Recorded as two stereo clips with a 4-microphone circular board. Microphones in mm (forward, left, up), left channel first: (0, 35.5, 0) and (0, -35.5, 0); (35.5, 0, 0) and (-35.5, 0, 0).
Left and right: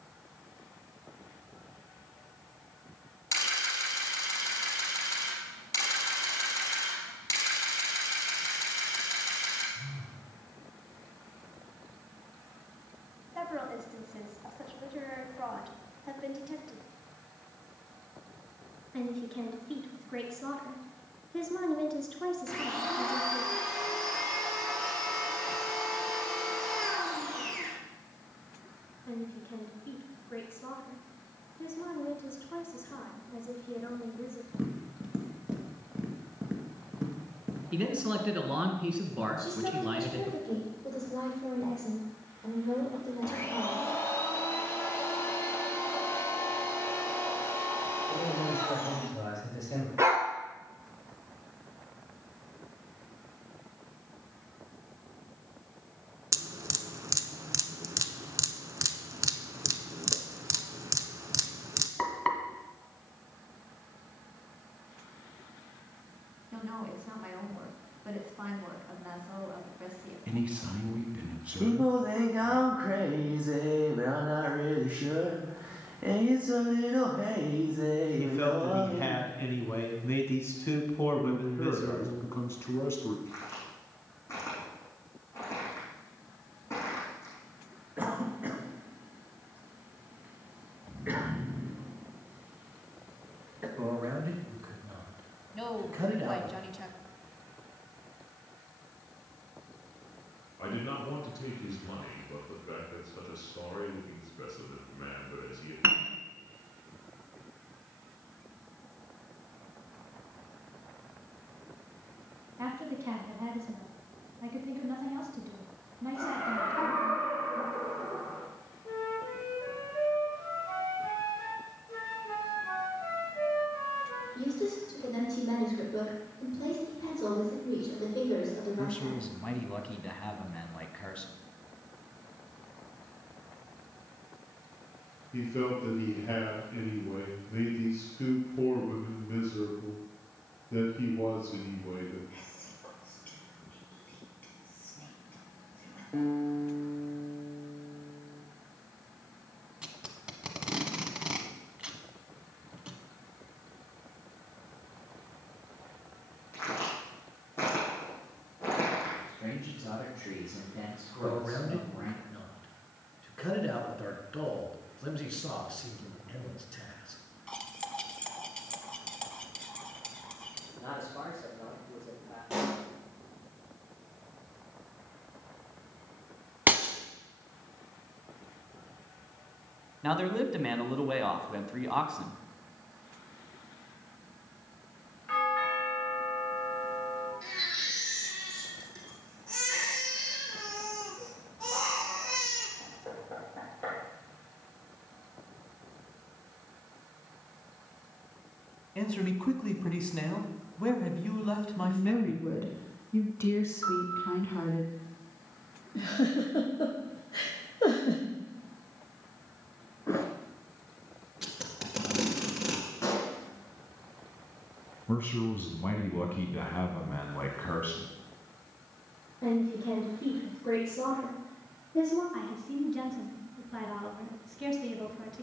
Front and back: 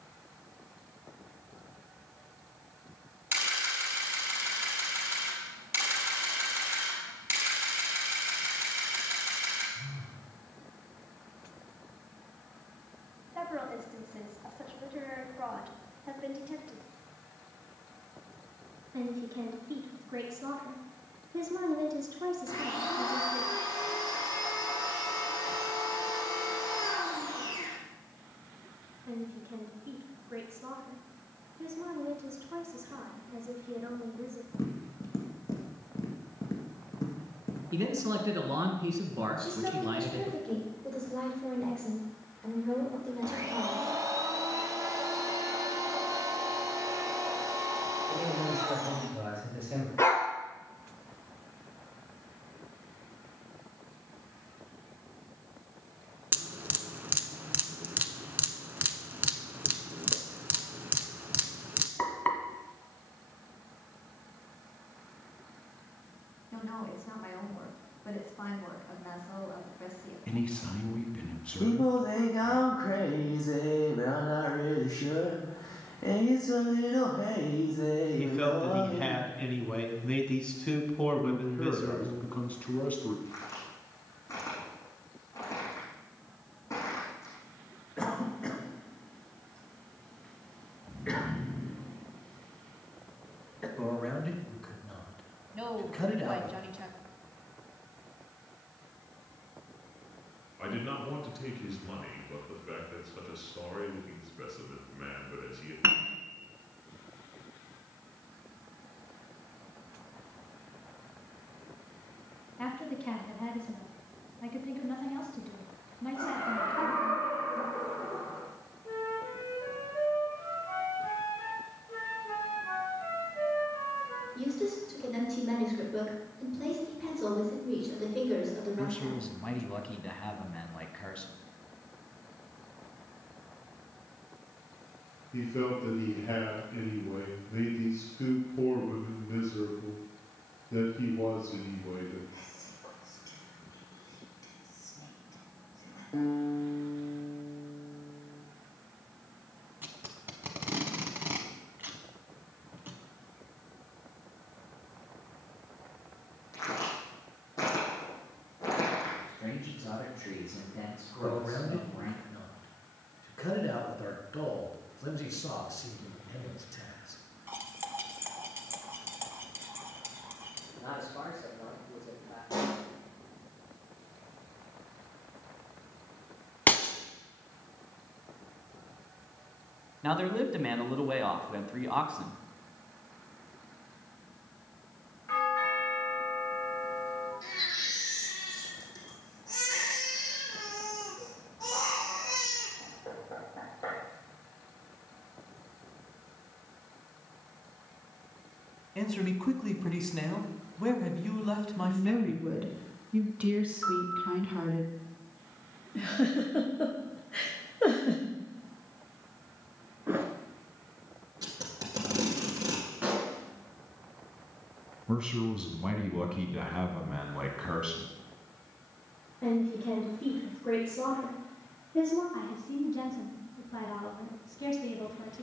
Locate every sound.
3.3 s a camera shutter: 125° left, 4 m
9.7 s a phone buzzing: 5° left, 5.5 m
13.3 s a woman speaking: 155° right, 1.2 m
18.9 s a woman speaking: 170° left, 2.5 m
22.5 s a blender: 10° left, 2 m
29.1 s a woman speaking: 135° left, 1.9 m
34.5 s tapping: 15° right, 1.8 m
37.7 s a man speaking: 160° right, 1.7 m
39.4 s a woman speaking: 80° left, 4 m
43.2 s a blender: 145° left, 1.1 m
48.1 s a man speaking: 120° left, 4 m
50.0 s a dog barking: 45° right, 1.8 m
56.3 s dripping: 125° right, 0.6 m
62.0 s frying: 30° left, 1.6 m
66.5 s a woman speaking: 30° right, 1.9 m
70.3 s a man speaking: 50° right, 1.0 m
71.6 s singing: 20° right, 2 m
78.2 s a man speaking: 65° left, 1.7 m
81.2 s a man speaking: 55° left, 1.7 m
83.2 s a crack: 40° left, 6 m
88.0 s a cough: 60° right, 1.6 m
93.8 s a man speaking: 75° right, 1.3 m
95.5 s a woman speaking: 170° left, 1.2 m
100.6 s a man speaking: 90° left, 3 m
105.8 s a piano: 140° right, 1.0 m
112.6 s a woman speaking: 60° right, 1.4 m
116.2 s laughter: 30° left, 5.5 m
118.8 s a flute: 50° left, 4.5 m
124.3 s a woman speaking: 90° left, 4 m
128.8 s a man speaking: 45° left, 1.2 m
135.3 s a man speaking: 40° left, 4 m
142.3 s whispering: 25° left, 3.5 m
146.1 s a guitar: 20° left, 2.5 m
149.8 s tape being pulled: 155° right, 1.0 m
156.5 s a crack: 35° left, 5 m
159.3 s a man speaking: 40° left, 4.5 m
161.2 s a man speaking: 15° left, 2.5 m
167.5 s cutlery clinking: 155° left, 0.9 m
170.8 s a man speaking: 35° left, 5 m
172.5 s a pop: 10° right, 3.5 m
176.7 s breaking glass: 45° right, 0.7 m
180.0 s a man speaking: 145° right, 1.0 m
185.3 s a doorbell: 25° left, 3 m
187.4 s a baby crying: 10° left, 2.5 m
192.8 s knocking: 30° left, 5.5 m
198.9 s a man speaking: 65° left, 1.2 m
201.8 s a woman speaking: 115° left, 1.7 m
203.8 s a piano: 75° left, 2.5 m
205.9 s a giggle: 75° left, 1.9 m
210.1 s a thud: 130° left, 1.1 m
211.4 s tape being pulled: 175° right, 2.0 m
213.0 s a pop: 120° left, 1.9 m
215.1 s a man speaking: 115° left, 1.2 m
219.4 s a woman speaking: 55° left, 3.5 m
222.3 s a woman speaking: 5° left, 3 m